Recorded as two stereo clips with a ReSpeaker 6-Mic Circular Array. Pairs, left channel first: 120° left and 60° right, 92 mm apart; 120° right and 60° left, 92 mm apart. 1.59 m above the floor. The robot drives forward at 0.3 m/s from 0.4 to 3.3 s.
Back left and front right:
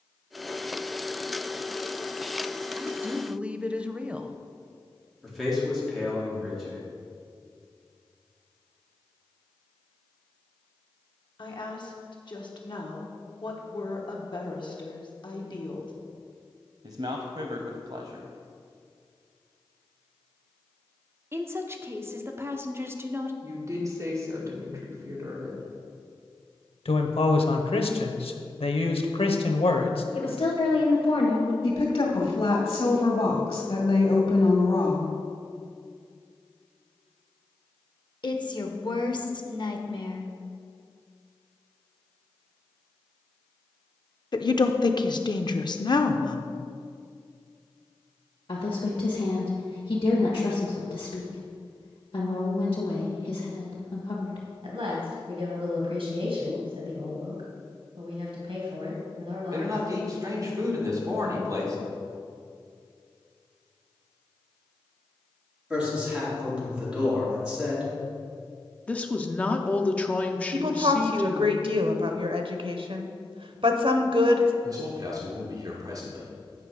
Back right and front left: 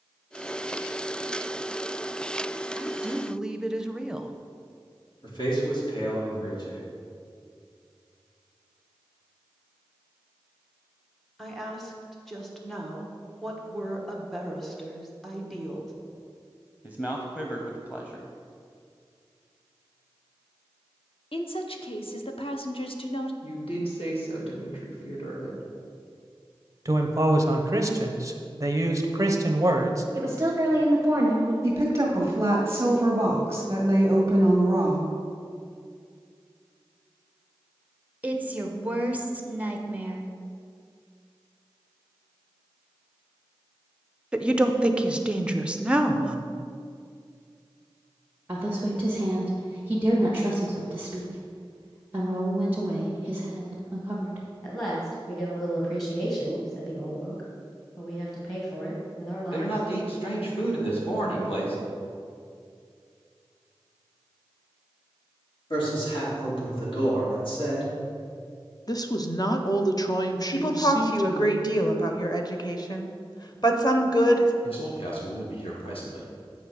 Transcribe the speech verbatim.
Do you believe it is real? Her face was pale and rigid. I asked just now what were a barrister's ideals. His mouth quivered with pleasure. In such cases, the passengers do not. You did say so, Dmitri Fyodorovich. To impose on Christians, they used Christian words. It was still early in the morning. He picked up a flat silver box that lay open on the rock. It's your worst nightmare. But you don't think he's dangerous now, huh? Athos waved his hand. He dared not trust himself to speak. And Raoul went away, his head uncovered. At last, we get a little appreciation, said the old book. But we have to pay for it with our lives. Better not to eat strange food in this foreigny place. Ursus half opened the door and said, "This was not all the triumph she People talk to you a great deal about your education, but some good..." Miss Oldcastle will be here presently.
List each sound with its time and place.
2.8 s a woman speaking: 5° right, 0.6 m; by 4.4 s 10° right, 0.5 m
5.2 s a man speaking: 150° right, 2.5 m
11.4 s a woman speaking: 155° left, 1.3 m
16.8 s a man speaking: 55° right, 0.7 m
21.3 s a woman speaking: 125° right, 0.8 m
23.4 s a woman speaking: 115° right, 1.9 m
26.9 s a man speaking: 115° left, 0.9 m
30.1 s a woman speaking: 120° left, 1.2 m
31.6 s a woman speaking: 125° left, 1.9 m
38.2 s a woman speaking: 130° left, 0.9 m
44.3 s a woman speaking: 140° left, 0.6 m
48.5 s a woman speaking: 135° left, 1.4 m
54.6 s a woman speaking: 75° right, 1.7 m
59.5 s a man speaking: 115° right, 2 m
65.7 s a man speaking: 140° right, 3 m
68.9 s a woman speaking: 165° right, 0.7 m
70.5 s a woman speaking: 75° right, 0.9 m
74.6 s a man speaking: 105° right, 1.0 m